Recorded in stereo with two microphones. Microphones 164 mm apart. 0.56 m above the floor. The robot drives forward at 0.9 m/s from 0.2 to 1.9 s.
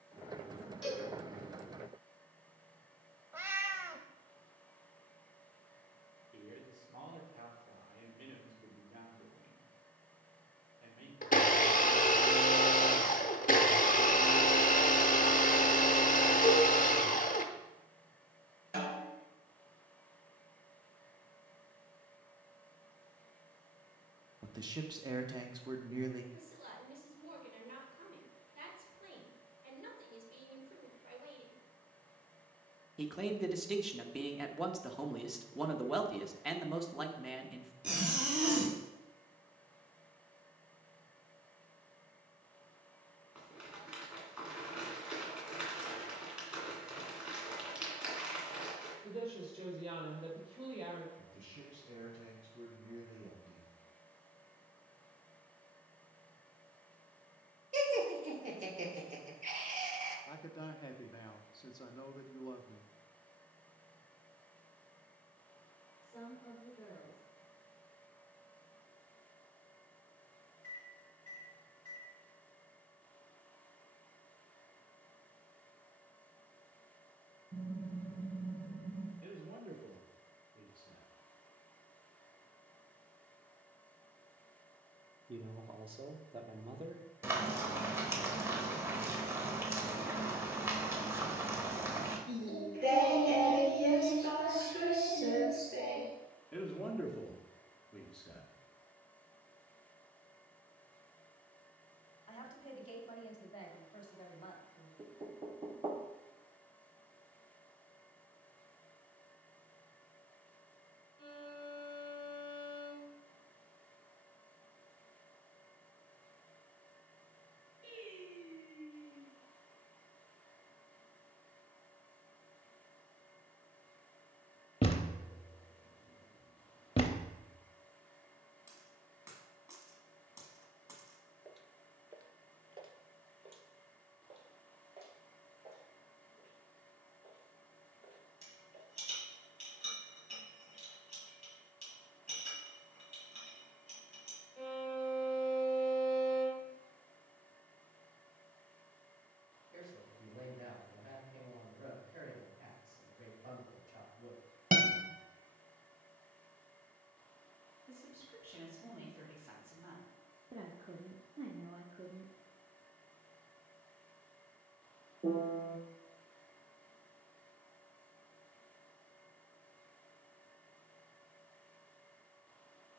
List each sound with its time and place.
0.8 s a cowbell: centre (ahead or behind), 3 m
3.3 s a cat meowing: 15° right (ahead or behind), 0.5 m
6.3 s a man speaking: 50° right (ahead or behind), 1.6 m
11.2 s a blender: 55° left (ahead or behind), 0.7 m
16.4 s a cowbell: 25° left (ahead or behind), 1.4 m
18.7 s a snare drum: 70° right (ahead or behind), 3.5 m
24.4 s a man speaking: 25° right (ahead or behind), 0.6 m
26.3 s a woman speaking: 60° right (ahead or behind), 1.7 m
33.0 s a man speaking: centre (ahead or behind), 0.8 m
37.8 s a zipper: 5° right (ahead or behind), 1.8 m
43.4 s a rattle: 5° right (ahead or behind), 2 m
49.0 s a woman speaking: 35° right (ahead or behind), 1.7 m
51.2 s a man speaking: 45° right (ahead or behind), 3 m
57.7 s laughter: 50° right (ahead or behind), 1.5 m
60.3 s a man speaking: 25° left (ahead or behind), 0.6 m
66.0 s a woman speaking: 20° left (ahead or behind), 1.9 m
70.6 s a microwave: 55° right (ahead or behind), 3.5 m
77.5 s typing on a keyboard: 60° right (ahead or behind), 3.5 m
79.2 s a man speaking: 55° right (ahead or behind), 1.5 m
85.3 s a man speaking: 35° right (ahead or behind), 0.9 m
87.2 s frying: 15° right (ahead or behind), 1.0 m
92.3 s singing: 80° right, 2 m
96.5 s a man speaking: 5° left (ahead or behind), 1.0 m
102.3 s a woman speaking: 30° left (ahead or behind), 1.3 m
105.0 s knocking: 30° right (ahead or behind), 1.0 m
111.2 s a violin: 30° left (ahead or behind), 1.0 m
117.8 s singing: 45° right (ahead or behind), 4 m
124.8 s a thud: 35° left (ahead or behind), 0.6 m
128.7 s a dropped coin: 20° right (ahead or behind), 1.5 m
131.4 s footsteps: centre (ahead or behind), 0.5 m; by 139.4 s 35° right (ahead or behind), 4 m
138.4 s a rattle: 45° right (ahead or behind), 3 m
144.6 s a violin: 5° right (ahead or behind), 2 m
149.7 s a man speaking: 50° right (ahead or behind), 3.5 m
154.7 s a guitar: 55° right (ahead or behind), 0.8 m
157.9 s a woman speaking: 15° right (ahead or behind), 2.5 m
160.5 s a woman speaking: 35° right (ahead or behind), 0.8 m
165.2 s a piano: 65° right (ahead or behind), 2 m